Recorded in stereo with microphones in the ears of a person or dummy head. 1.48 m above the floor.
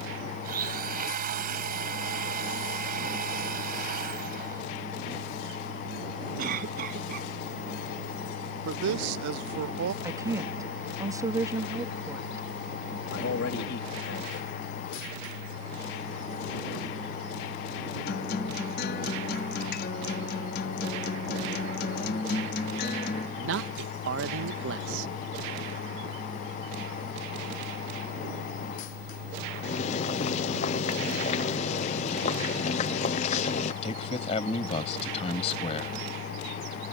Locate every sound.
0.4 s a blender: 50° right (ahead or behind)
6.4 s a cough: 45° right (ahead or behind)
8.7 s a man speaking: 60° right (ahead or behind)
10.0 s a woman speaking: 15° right (ahead or behind)
13.1 s a man speaking: 70° left (ahead or behind)
18.1 s a guitar: 60° left (ahead or behind)
23.4 s a man speaking: 70° right (ahead or behind)
29.6 s boiling: 35° left (ahead or behind)
33.8 s a man speaking: 35° left (ahead or behind)